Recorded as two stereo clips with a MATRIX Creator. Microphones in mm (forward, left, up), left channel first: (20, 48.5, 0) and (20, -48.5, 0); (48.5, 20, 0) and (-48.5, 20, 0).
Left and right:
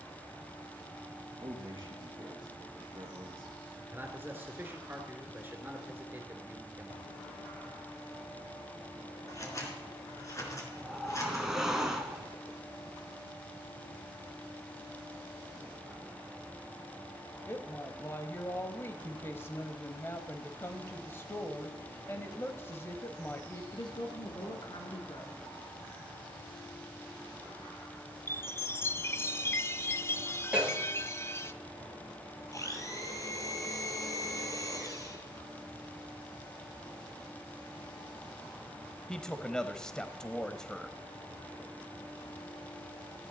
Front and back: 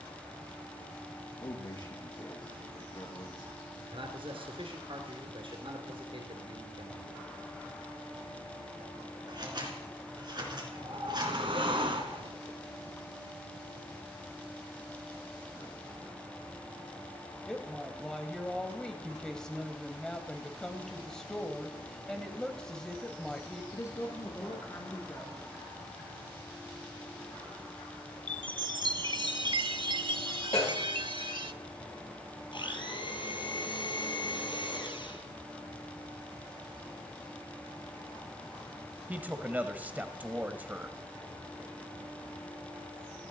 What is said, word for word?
And I possess sufficient cartridges, I should not have hesitated to use them. It might lie here all week in case none of them happen to come to the store, and it looks as if it might be. Let's go from the door, calm down. He took another step towards her.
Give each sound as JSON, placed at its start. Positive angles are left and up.
{"t": 1.4, "sound": "a man speaking", "azimuth_deg": -40, "distance_m": 4.5}
{"t": 3.9, "sound": "a man speaking", "azimuth_deg": -160, "distance_m": 3.0}
{"t": 9.3, "sound": "scissors", "azimuth_deg": 145, "distance_m": 4.0}
{"t": 10.8, "sound": "a whoosh", "azimuth_deg": -175, "distance_m": 2.0}
{"t": 17.5, "sound": "a woman speaking", "azimuth_deg": 75, "distance_m": 1.6}
{"t": 23.7, "sound": "a woman speaking", "azimuth_deg": 55, "distance_m": 3.0}
{"t": 28.3, "sound": "a chime", "azimuth_deg": 150, "distance_m": 0.5}
{"t": 30.5, "sound": "a snare drum", "azimuth_deg": -15, "distance_m": 4.5}
{"t": 32.5, "sound": "a blender", "azimuth_deg": 35, "distance_m": 2.0}
{"t": 39.1, "sound": "a man speaking", "azimuth_deg": 155, "distance_m": 0.9}